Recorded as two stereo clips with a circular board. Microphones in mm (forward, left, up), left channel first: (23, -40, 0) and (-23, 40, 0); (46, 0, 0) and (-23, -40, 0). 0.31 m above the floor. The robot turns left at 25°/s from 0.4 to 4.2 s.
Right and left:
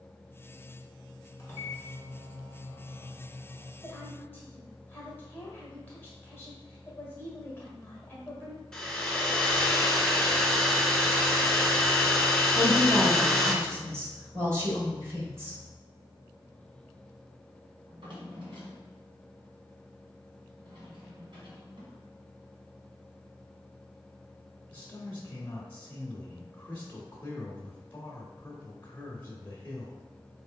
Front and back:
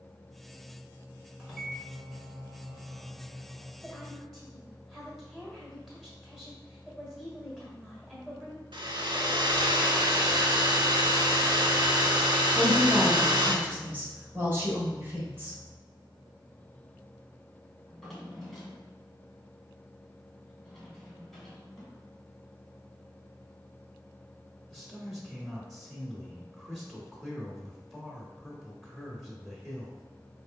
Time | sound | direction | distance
1.4 | a microwave | 70° right | 1.2 m
3.8 | a woman speaking | 60° right | 1.5 m
8.7 | a hair dryer | 145° right | 0.7 m
12.6 | a woman speaking | 160° left | 1.4 m
17.9 | a drawer | 115° left | 1.7 m
24.7 | a man speaking | 55° right | 0.9 m